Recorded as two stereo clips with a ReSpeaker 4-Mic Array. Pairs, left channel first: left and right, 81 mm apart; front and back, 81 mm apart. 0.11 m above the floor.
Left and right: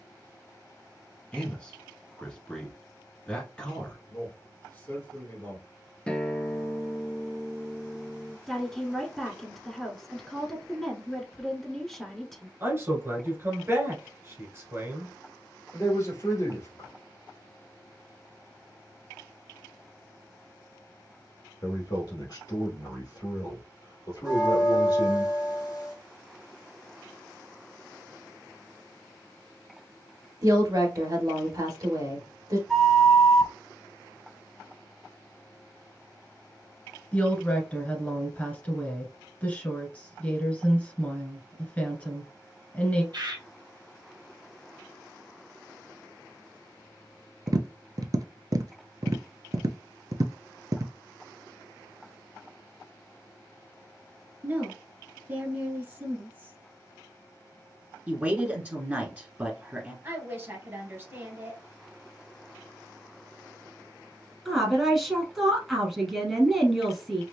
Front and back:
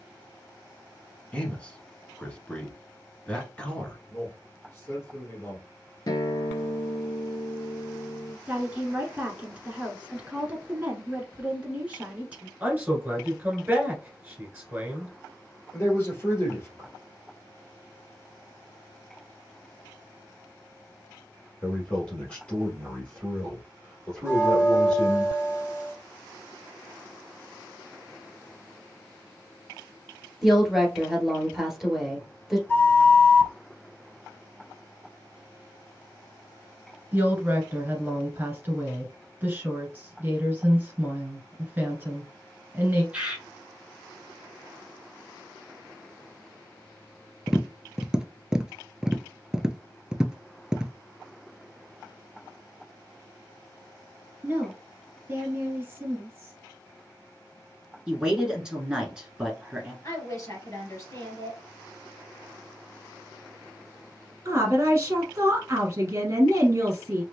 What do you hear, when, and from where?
1.3 s a man speaking: 40° left, 1.3 m
4.1 s a man speaking: 40° left, 2.5 m
6.1 s a guitar: 15° left, 0.5 m
8.5 s a woman speaking: 165° left, 1.1 m
12.6 s a man speaking: 120° right, 1.8 m
15.7 s a man speaking: 55° left, 2.0 m
21.6 s a man speaking: 70° left, 1.8 m
24.2 s a bell: 50° left, 1.6 m
30.4 s a woman speaking: 95° right, 1.6 m
32.7 s a flute: 10° left, 0.9 m
37.1 s a woman speaking: 145° left, 1.5 m
43.1 s a bird: 105° right, 1.3 m
47.5 s tapping: 100° right, 0.5 m
54.4 s a woman speaking: 140° right, 1.5 m
58.1 s a man speaking: 115° right, 1.1 m
60.0 s a woman speaking: 40° right, 2 m
64.5 s a woman speaking: 175° right, 1.4 m